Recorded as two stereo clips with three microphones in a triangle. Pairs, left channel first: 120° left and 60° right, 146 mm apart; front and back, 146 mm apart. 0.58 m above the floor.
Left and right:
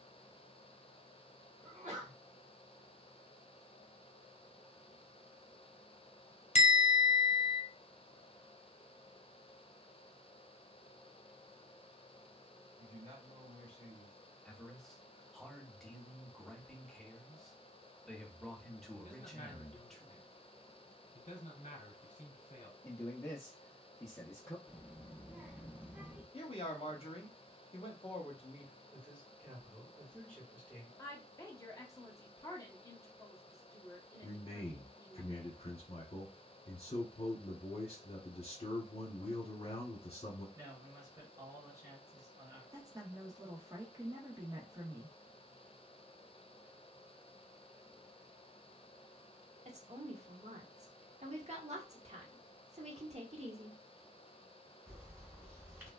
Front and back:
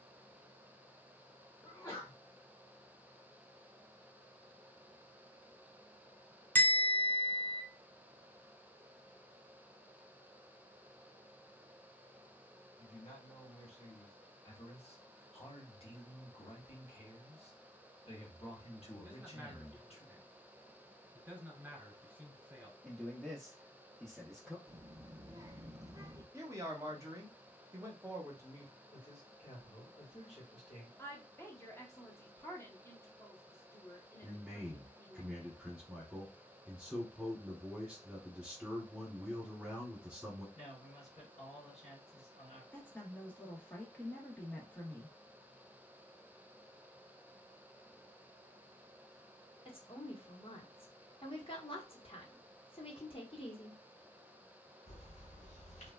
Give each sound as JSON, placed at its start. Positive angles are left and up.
{"t": 1.6, "sound": "a sneeze", "azimuth_deg": -70, "distance_m": 1.5}
{"t": 6.5, "sound": "a bell", "azimuth_deg": 75, "distance_m": 0.8}
{"t": 12.8, "sound": "a man speaking", "azimuth_deg": -20, "distance_m": 1.5}
{"t": 14.4, "sound": "a man speaking", "azimuth_deg": 30, "distance_m": 1.0}
{"t": 19.0, "sound": "a man speaking", "azimuth_deg": 105, "distance_m": 1.2}
{"t": 22.8, "sound": "a man speaking", "azimuth_deg": 80, "distance_m": 0.6}
{"t": 24.7, "sound": "a child speaking", "azimuth_deg": -130, "distance_m": 0.6}
{"t": 26.3, "sound": "a man speaking", "azimuth_deg": 125, "distance_m": 0.8}
{"t": 28.9, "sound": "a man speaking", "azimuth_deg": 5, "distance_m": 1.4}
{"t": 31.0, "sound": "a woman speaking", "azimuth_deg": 60, "distance_m": 0.9}
{"t": 34.2, "sound": "a man speaking", "azimuth_deg": 100, "distance_m": 1.5}
{"t": 40.5, "sound": "a man speaking", "azimuth_deg": -5, "distance_m": 1.7}
{"t": 42.7, "sound": "a woman speaking", "azimuth_deg": -60, "distance_m": 0.7}
{"t": 49.6, "sound": "a woman speaking", "azimuth_deg": -40, "distance_m": 1.1}
{"t": 54.9, "sound": "a bird", "azimuth_deg": 10, "distance_m": 1.5}